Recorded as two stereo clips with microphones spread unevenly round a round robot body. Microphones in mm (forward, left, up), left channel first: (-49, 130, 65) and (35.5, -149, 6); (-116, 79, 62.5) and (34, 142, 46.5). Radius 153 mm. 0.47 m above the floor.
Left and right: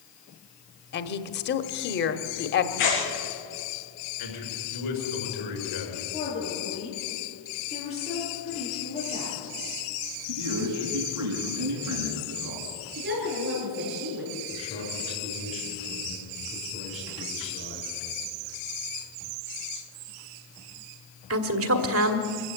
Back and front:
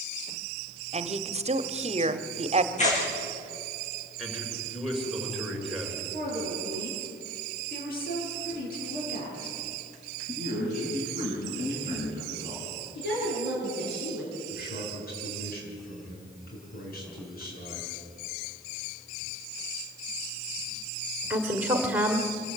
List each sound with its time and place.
0.9 s a woman speaking: 50° left, 1.3 m
2.8 s tearing paper: 160° left, 7.5 m
4.2 s a man speaking: 110° left, 6.5 m
6.1 s a woman speaking: 175° left, 9.5 m
10.3 s a man speaking: 100° right, 7 m
12.9 s a woman speaking: 125° right, 8 m
14.5 s a man speaking: 175° left, 8 m
21.3 s a woman speaking: 55° right, 1.7 m